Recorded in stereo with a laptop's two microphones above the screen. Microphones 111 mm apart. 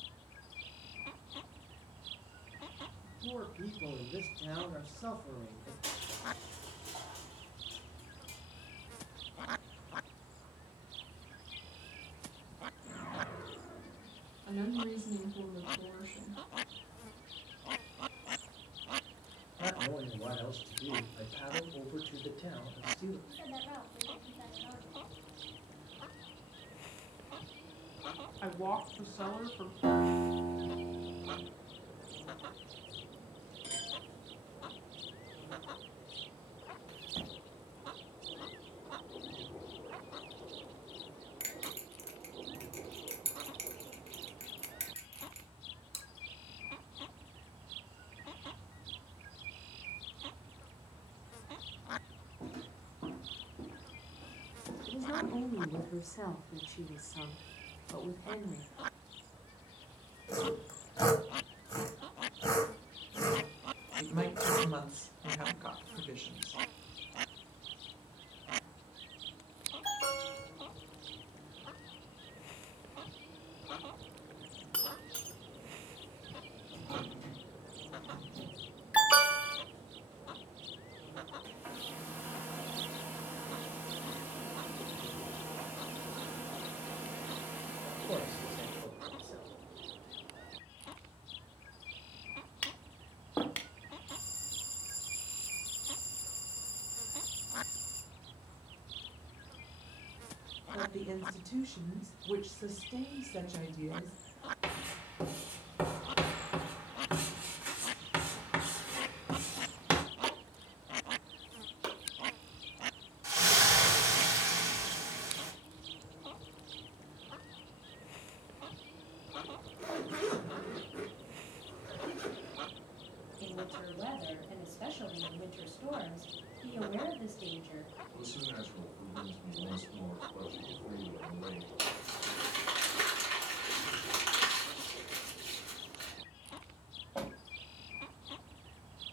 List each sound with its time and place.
3.0 s a man speaking: centre (ahead or behind), 1.6 m
5.8 s crushing: 65° right (ahead or behind), 1.6 m
12.8 s a whoosh: 20° left (ahead or behind), 0.6 m
14.4 s a woman speaking: 55° right (ahead or behind), 1.3 m
19.6 s a man speaking: 35° left (ahead or behind), 0.7 m
23.3 s a woman speaking: 20° right (ahead or behind), 2.0 m
28.4 s a woman speaking: 15° left (ahead or behind), 0.9 m
29.8 s a guitar: 70° right (ahead or behind), 2 m
33.6 s a clink: 70° right (ahead or behind), 1.4 m
36.9 s a crack: 60° right (ahead or behind), 2 m
41.4 s a bell: 70° right (ahead or behind), 0.7 m
45.9 s chewing: 55° left (ahead or behind), 0.7 m
52.4 s footsteps: 70° right (ahead or behind), 3 m; by 55.9 s 15° left (ahead or behind), 1.0 m
54.9 s a woman speaking: 25° left (ahead or behind), 0.5 m
60.3 s sawing: 30° left (ahead or behind), 0.9 m
64.0 s a woman speaking: 10° right (ahead or behind), 1.0 m
69.8 s an alarm: 70° right (ahead or behind), 1.6 m
74.7 s breaking glass: 10° left (ahead or behind), 0.6 m
76.7 s a drawer: 70° right (ahead or behind), 2.5 m
78.9 s an alarm: 10° right (ahead or behind), 0.8 m
81.4 s a hair dryer: 15° right (ahead or behind), 0.5 m
87.8 s a man speaking: 15° right (ahead or behind), 0.9 m
92.6 s tapping: 15° left (ahead or behind), 0.5 m
94.1 s a bell: 25° right (ahead or behind), 0.9 m
100.7 s a woman speaking: 30° right (ahead or behind), 0.9 m
104.6 s writing: 15° right (ahead or behind), 0.9 m
110.2 s chopping: 35° right (ahead or behind), 0.8 m
113.2 s a splash: 25° right (ahead or behind), 1.1 m
119.4 s a zipper: 10° left (ahead or behind), 0.6 m
123.4 s a woman speaking: 35° right (ahead or behind), 1.3 m
128.1 s a man speaking: 70° right (ahead or behind), 3 m
131.8 s crumpling: 65° right (ahead or behind), 1.9 m
137.2 s a door slam: 5° right (ahead or behind), 1.3 m